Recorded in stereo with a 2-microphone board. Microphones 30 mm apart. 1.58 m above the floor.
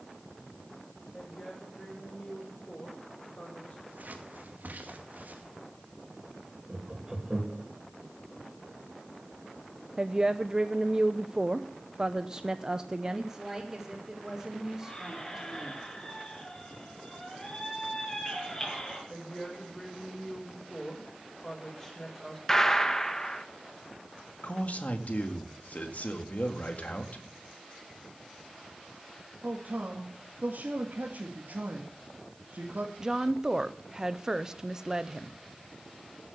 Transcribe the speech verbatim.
And we have to bring new code convention. Have you ever driven a mule before? Father de Smet asked again. It's like as if it was a new strength to me. Have you ever driven a mule before? Father de Smet asked. Of course I do, said Sylvia right out. Oh, Tom, they'll surely catch you if you try it. So you caught... John Thorpe had first misled him.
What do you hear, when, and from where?
1.1 s a woman speaking: 25° left (ahead or behind), 7 m; by 3.8 s 55° left (ahead or behind), 4 m
3.9 s scissors: 70° right (ahead or behind), 2.5 m
6.7 s laughter: 15° right (ahead or behind), 3 m
10.0 s a woman speaking: 25° right (ahead or behind), 0.6 m
13.2 s a woman speaking: 10° right (ahead or behind), 3.5 m
14.8 s a squeak: 25° left (ahead or behind), 6.5 m
19.1 s a woman speaking: 20° left (ahead or behind), 6.5 m
22.5 s a gunshot: 15° left (ahead or behind), 1.0 m
24.4 s a man speaking: 55° left (ahead or behind), 2 m
29.4 s a man speaking: 70° right (ahead or behind), 2 m
33.0 s a woman speaking: 20° right (ahead or behind), 0.6 m